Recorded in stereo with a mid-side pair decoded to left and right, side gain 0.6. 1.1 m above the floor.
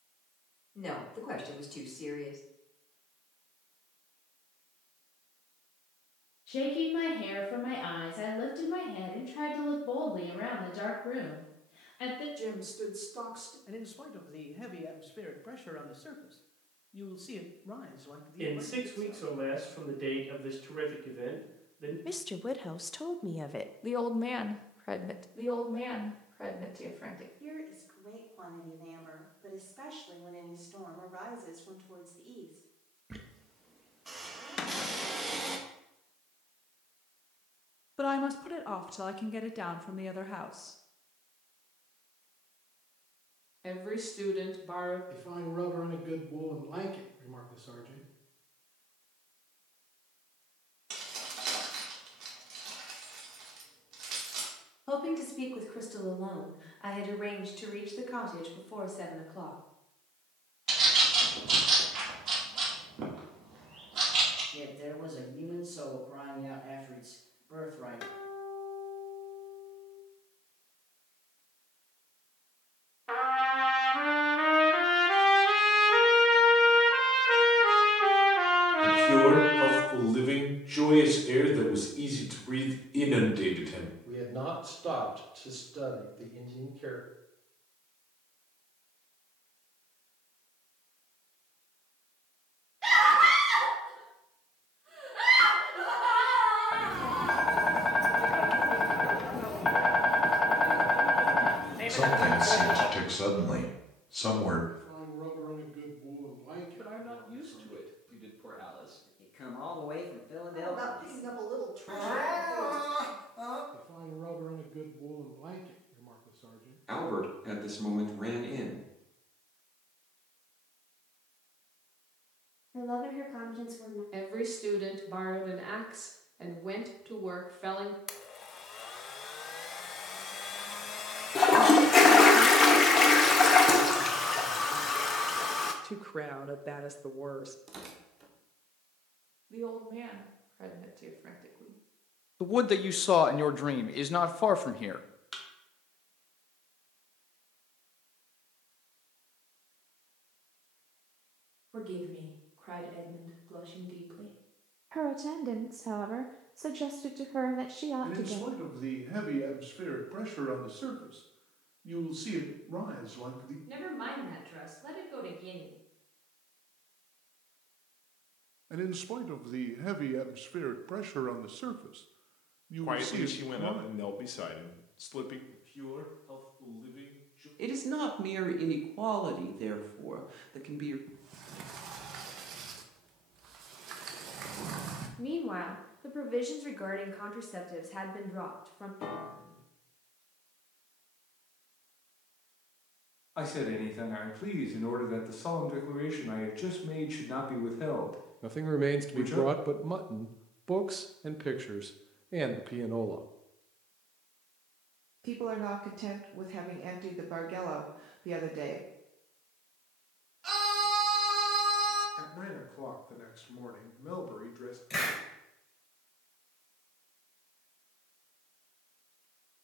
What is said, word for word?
No, the question was too serious. Shaking my hair from my eyes, I lifted my head and tried to look boldly around the dark room. At the gem stood stock still, and in spite of the heavy atmospheric pressure on the surface, you will see it rise like the... In six weeks or less from the date of this terrific event, then... Mister Woodhouse told me of it. The old man, Predmit. The old man, Predmit Frantic. Here is great quantity of amber, but especially when any storm arises from towards the east. But I must put it off till I can get it down from the other house. Every student borrowed a fine rubber and a good woolen blanket, remarked the sergeant. Hoping to speak with Crystal alone, I had arranged to reach the cottage before seven o'clock. Yet there was a human soul crying out after its birthright. The pure, healthful, living, joyous air that was easy to breathe inundated him. We had not stopped to study the Indian character. Something seemed to tick suddenly, somewhere. Fine rubber and a good woolen blanket. But I'm not used to it, pleaded poor Alice. You come all the way from Philadelphia. How about picking up a little treasure? A fine rubber and a good woolen blanket, remarked the sergeant. Albert, at this moment, ran in. Her love and her conscience were not. Every student borrowed an axe and went to work felling. To crown at that is the worst. The old man, Predmit frantically. The wood that you saw in your dream is not far from here. Forgive me, cried Edmund, blushing deeply. Her attendants, however, suggested to her that she ought and to in spite get... of the heavy atmospheric pressure on the surface, you will see it rise like the... Never mind that dress. Let it go to Guinea. And in spite of the heavy atmospheric pressure on the surface, you will see it... Quietly she went up and knelt beside him, slipping pure, healthful living... It is not mere inequality, therefore, that can be... Meanwhile, the provisions regarding contraceptives had been dropped from... I said anything I please in order that the solemn declaration I had just made should not be withheld. Nothing remains to be Which brought but mutton, books, and pictures, and the pianola. People are not content with having emptied the Bargello the other day. At nine o'clock the next morning, Melbury dressed...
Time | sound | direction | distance
0.8 | a woman speaking | 30° left | 2.5 m
6.5 | a woman speaking | 70° left | 1.1 m
12.4 | a woman speaking | 45° right | 3.5 m
13.7 | a man speaking | 15° left | 1.4 m
18.4 | a man speaking | 35° right | 2.5 m
22.1 | a woman speaking | 15° left | 0.6 m
23.8 | a woman speaking | 20° left | 0.6 m
25.4 | a woman speaking | 5° left | 3 m
27.4 | a woman speaking | 20° right | 3 m
33.1 | a squeak | 15° right | 0.9 m
34.6 | a cupboard door | 40° left | 0.7 m
38.0 | a woman speaking | 25° left | 0.6 m
43.6 | a woman speaking | straight ahead | 1.6 m
45.1 | a man speaking | 20° right | 3 m
50.9 | keys jangling | 55° right | 2 m
54.9 | a woman speaking | 25° left | 2.5 m
60.7 | a bird | 50° right | 2 m
64.5 | a man speaking | 35° right | 3.5 m
68.0 | a guitar | 60° left | 1.0 m
73.1 | a trumpet | 5° right | 1.5 m
78.8 | a man speaking | 10° left | 3 m
84.0 | a man speaking | 40° right | 3.5 m
92.8 | a scream | 25° right | 3 m
96.7 | tapping | 25° left | 0.9 m
101.9 | a man speaking | 20° left | 2.5 m
104.7 | a man speaking | 60° right | 2.5 m
106.8 | a man speaking | 10° right | 1.7 m
109.2 | a man speaking | 50° left | 1.3 m
110.5 | a woman speaking | 60° right | 3 m
111.9 | crying | 10° left | 2.5 m
113.7 | a man speaking | 40° right | 0.8 m
116.9 | a man speaking | straight ahead | 2.5 m
122.7 | a woman speaking | 30° left | 2.5 m
124.1 | a woman speaking | 30° right | 2 m
128.1 | a blender | 40° left | 0.6 m
131.3 | a toilet flushing | 35° left | 0.8 m
135.8 | a woman speaking | 20° right | 0.7 m
137.7 | tearing paper | 40° right | 1.4 m
139.5 | a woman speaking | 60° right | 1.6 m
142.4 | a man speaking | 45° left | 0.5 m
145.3 | a thud | straight ahead | 1.2 m
151.7 | a woman speaking | 50° right | 2 m
154.9 | a woman speaking | 35° right | 0.5 m
158.0 | a man speaking | 45° right | 2.0 m
163.7 | a woman speaking | 55° right | 3 m
168.7 | a man speaking | 65° right | 0.6 m
172.8 | a man speaking | 65° left | 0.7 m
175.5 | a man speaking | 30° left | 1.9 m
177.6 | a woman speaking | 60° right | 1.0 m
181.1 | a sliding door | 55° right | 0.8 m
185.2 | a woman speaking | 15° left | 1.1 m
189.0 | a piano | 50° left | 1.0 m
193.4 | a man speaking | 40° left | 1.9 m
198.4 | a man speaking | 25° right | 0.6 m
205.2 | a woman speaking | 65° right | 0.8 m
210.4 | a scream | 40° right | 2.5 m
212.2 | a man speaking | 60° left | 1.4 m
214.9 | a hiss | 25° left | 3.5 m